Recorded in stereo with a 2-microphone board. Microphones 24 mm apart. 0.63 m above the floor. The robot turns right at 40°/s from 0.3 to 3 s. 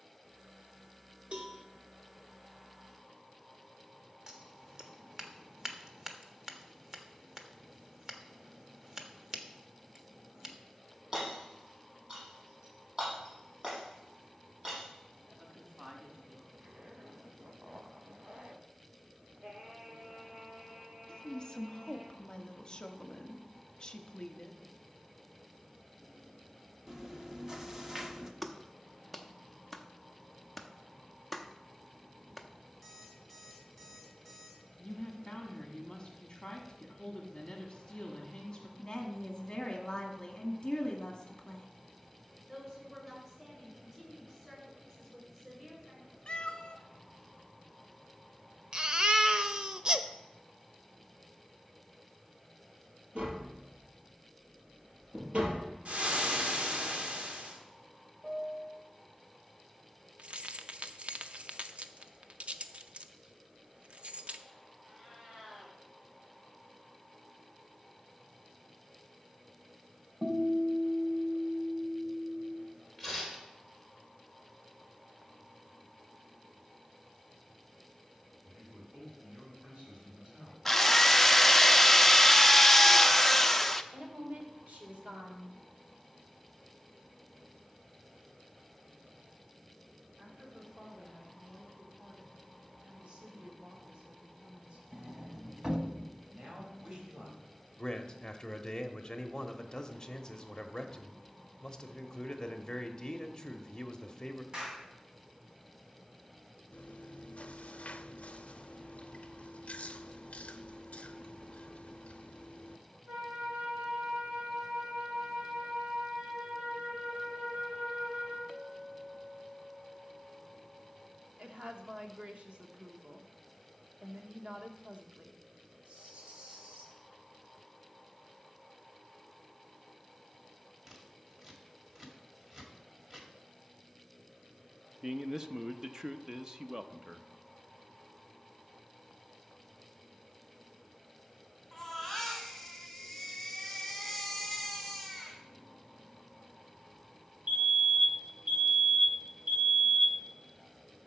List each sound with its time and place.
1.3 s a cowbell: 55° right (ahead or behind), 1.8 m
4.3 s scissors: 20° right (ahead or behind), 1.2 m
11.1 s hammering: 25° right (ahead or behind), 7 m
15.2 s a man speaking: 35° right (ahead or behind), 4 m
16.5 s a zipper: 45° right (ahead or behind), 1.1 m
19.4 s singing: 30° right (ahead or behind), 3.5 m
21.1 s a woman speaking: 40° left (ahead or behind), 1.0 m
26.9 s chewing: 20° right (ahead or behind), 0.9 m
28.4 s a clap: 5° left (ahead or behind), 0.7 m
32.8 s an alarm clock: 5° right (ahead or behind), 5.5 m
34.8 s a woman speaking: 30° left (ahead or behind), 1.4 m
38.8 s a woman speaking: 35° left (ahead or behind), 1.1 m
42.5 s a woman speaking: 10° right (ahead or behind), 7 m
46.3 s a cat meowing: 40° left (ahead or behind), 1.0 m
48.7 s a baby crying: 30° right (ahead or behind), 0.6 m
53.1 s tapping: 50° right (ahead or behind), 4 m
55.9 s frying: 65° right (ahead or behind), 1.6 m
58.2 s a piano: 65° right (ahead or behind), 2.5 m
60.2 s keys jangling: 55° right (ahead or behind), 0.6 m
64.8 s a cat meowing: 25° right (ahead or behind), 5.5 m
70.2 s a guitar: 75° right (ahead or behind), 3 m
73.0 s tearing paper: 5° right (ahead or behind), 3 m
78.4 s a man speaking: 35° right (ahead or behind), 5 m
80.7 s a drill: 10° left (ahead or behind), 0.5 m
83.9 s a woman speaking: 65° right (ahead or behind), 2.5 m
90.2 s a woman speaking: 45° right (ahead or behind), 2 m
94.9 s a sliding door: 30° right (ahead or behind), 1.1 m
96.2 s a man speaking: 35° right (ahead or behind), 3 m
97.8 s a man speaking: 30° left (ahead or behind), 1.1 m
104.5 s a clap: 35° right (ahead or behind), 3.5 m
106.7 s chewing: 70° left (ahead or behind), 0.6 m
113.1 s a flute: 85° right, 2.5 m
118.5 s a clink: 20° right (ahead or behind), 0.7 m
121.4 s a woman speaking: 55° right (ahead or behind), 1.3 m
125.8 s a rattle: 45° right (ahead or behind), 3 m
130.9 s scissors: 20° right (ahead or behind), 1.9 m
135.0 s a man speaking: 25° right (ahead or behind), 0.6 m
141.7 s a baby crying: 10° left (ahead or behind), 3.5 m
147.5 s a fire alarm: 55° right (ahead or behind), 3.5 m